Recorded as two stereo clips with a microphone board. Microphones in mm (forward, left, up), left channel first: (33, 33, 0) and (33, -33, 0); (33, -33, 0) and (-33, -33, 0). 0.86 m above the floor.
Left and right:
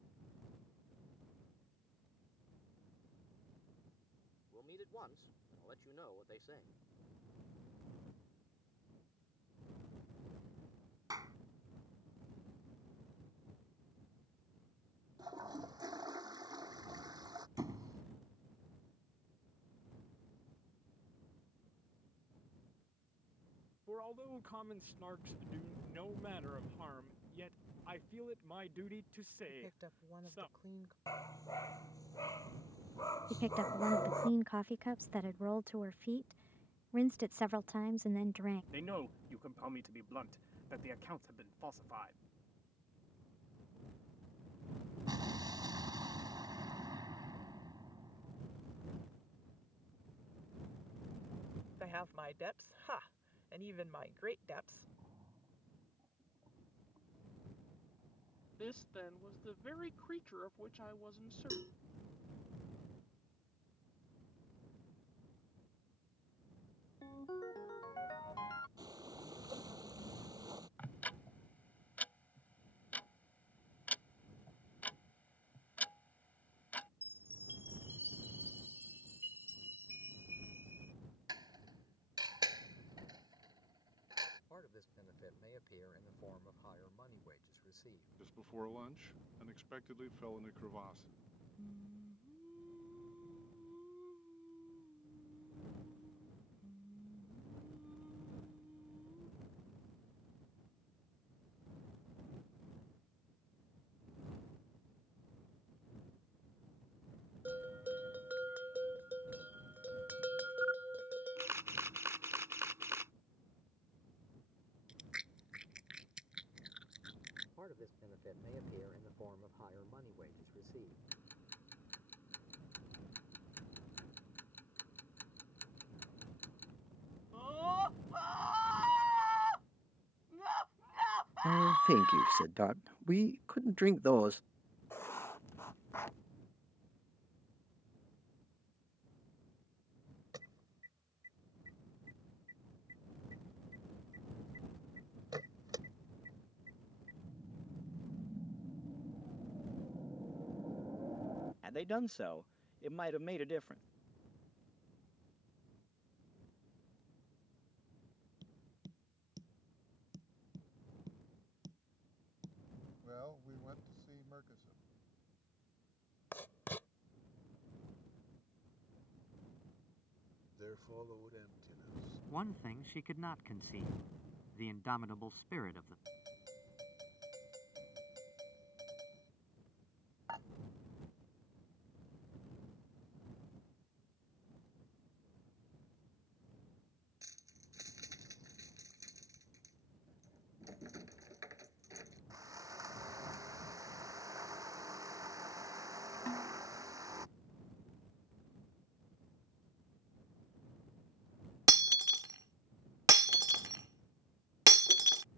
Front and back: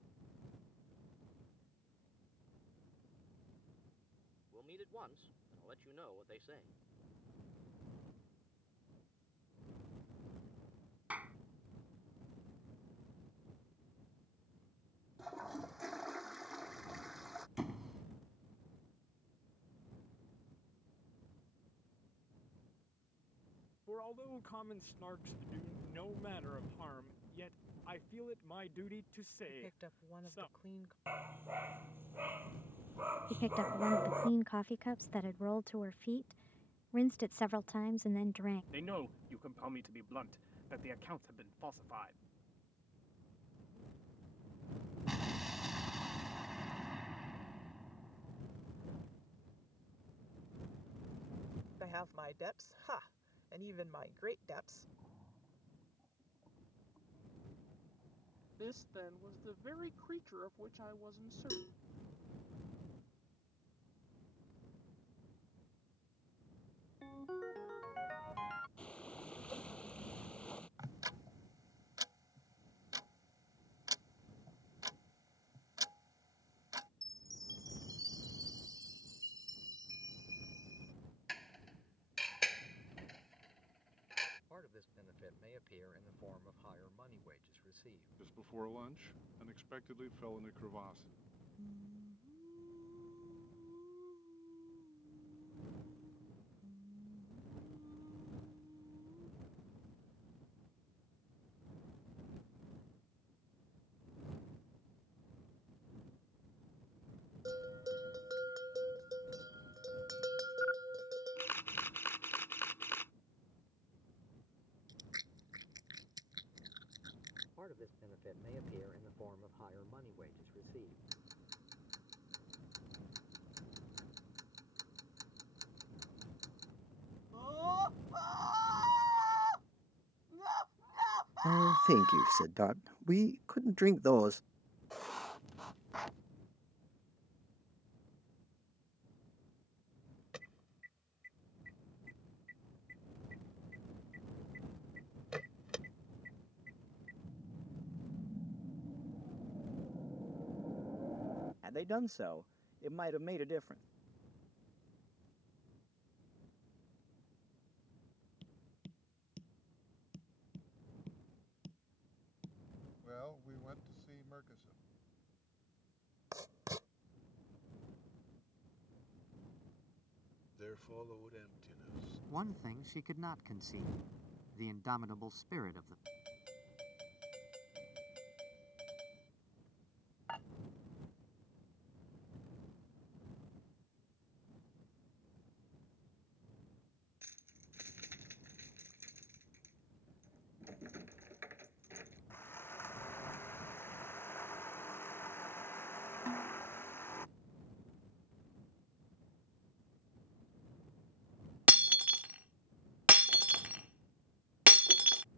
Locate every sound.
4.5 s a man speaking: 110° left
11.1 s a clap: 110° right
15.2 s a toilet flushing: 95° right
17.6 s a squeak: 95° right
23.9 s a man speaking: 45° right
29.5 s a woman speaking: 70° right
31.1 s a dog barking: 120° left
33.3 s a woman speaking: 50° right
38.7 s a man speaking: 130° right
45.1 s an explosion: 95° right
51.8 s a woman speaking: 150° right
55.0 s a splash: 105° right
58.6 s a woman speaking: 160° left
61.5 s a cowbell: 45° right
67.0 s a ringtone: 90° left
68.8 s breathing: 75° right
70.8 s ticking: 155° left
77.0 s a chime: 145° right
81.3 s dishes clattering: 85° right
84.5 s a man speaking: 110° left
88.2 s a man speaking: 150° right
91.6 s singing: 160° right
107.5 s a bell: 155° right
110.6 s a camera shutter: 50° right
114.9 s chewing: 170° right
117.6 s a man speaking: 125° right
121.1 s ticking: 150° left
127.3 s a scream: 160° right
131.4 s a man speaking: 145° right
134.9 s writing: 85° left
140.3 s an alarm: 100° right
147.2 s a whoosh: 125° right
151.6 s a man speaking: 170° left
158.4 s tapping: 75° right
163.0 s a man speaking: 90° right
166.3 s writing: 150° left
170.6 s a man speaking: 85° right
172.3 s a man speaking: 150° left
176.1 s a doorbell: 105° right
180.3 s dishes clattering: 70° right
187.2 s keys jangling: 125° right
192.3 s sawing: 55° right
196.3 s a snare drum: 135° left
201.7 s breaking glass: 115° right